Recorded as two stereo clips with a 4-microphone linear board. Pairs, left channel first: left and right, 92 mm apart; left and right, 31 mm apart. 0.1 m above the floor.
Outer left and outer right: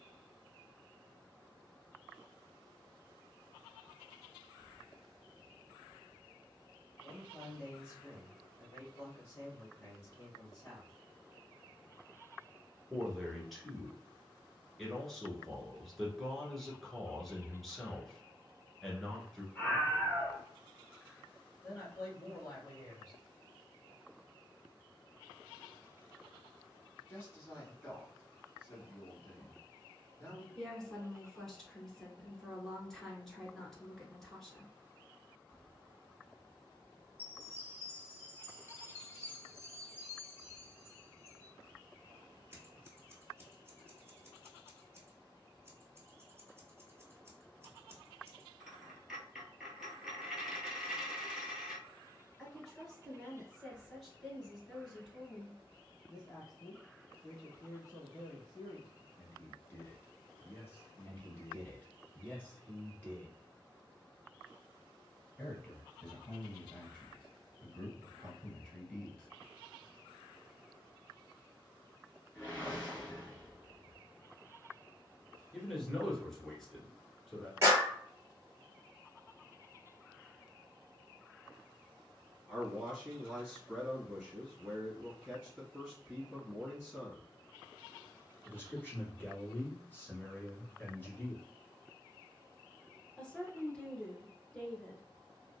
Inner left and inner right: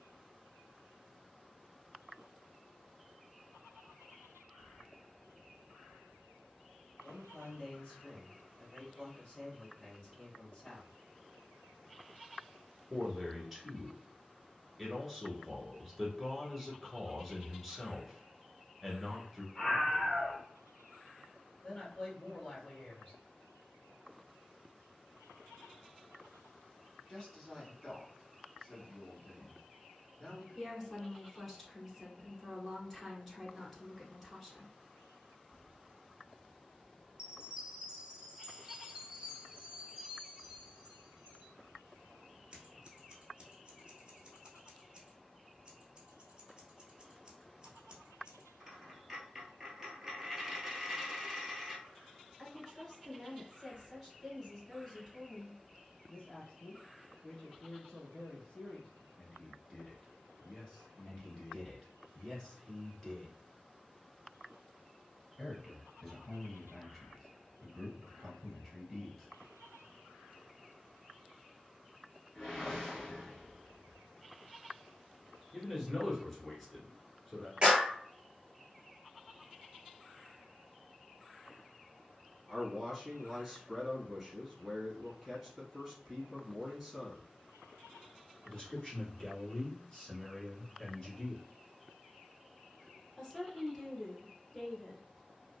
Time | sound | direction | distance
7.0 | a man speaking | 30° left (ahead or behind) | 1.9 m
12.9 | a man speaking | centre (ahead or behind) | 1.1 m
19.6 | a scream | 20° left (ahead or behind) | 1.7 m
21.6 | a man speaking | 30° left (ahead or behind) | 1.6 m
27.1 | a man speaking | 25° left (ahead or behind) | 1.5 m
30.6 | a woman speaking | 5° left (ahead or behind) | 1.2 m
37.2 | a chime | 20° right (ahead or behind) | 0.9 m
42.5 | scissors | 25° right (ahead or behind) | 0.9 m
48.6 | a dropped coin | 5° right (ahead or behind) | 0.8 m
52.4 | a woman speaking | centre (ahead or behind) | 1.9 m
56.1 | a man speaking | 25° left (ahead or behind) | 1.4 m
59.2 | a man speaking | 25° left (ahead or behind) | 1.3 m
61.0 | a man speaking | 15° left (ahead or behind) | 1.7 m
65.4 | a man speaking | 10° left (ahead or behind) | 1.8 m
72.3 | a whoosh | 20° left (ahead or behind) | 1.7 m
75.5 | a man speaking | centre (ahead or behind) | 1.2 m
77.6 | a clap | 30° right (ahead or behind) | 1.5 m
82.5 | a man speaking | 5° right (ahead or behind) | 1.7 m
88.5 | a man speaking | 20° left (ahead or behind) | 1.3 m
93.2 | a woman speaking | 10° left (ahead or behind) | 1.3 m